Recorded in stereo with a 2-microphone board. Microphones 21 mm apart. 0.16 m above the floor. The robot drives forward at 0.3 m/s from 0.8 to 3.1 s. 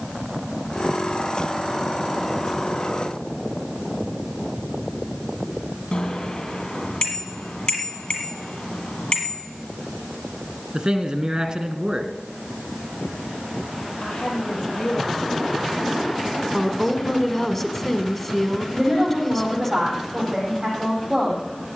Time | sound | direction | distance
5.9 | a bicycle bell | 60° left (ahead or behind) | 3 m
10.7 | a man speaking | 35° right (ahead or behind) | 2.0 m
14.0 | a woman speaking | 70° left (ahead or behind) | 4.5 m
16.5 | a woman speaking | 15° left (ahead or behind) | 1.1 m
18.7 | a woman speaking | 10° right (ahead or behind) | 8.5 m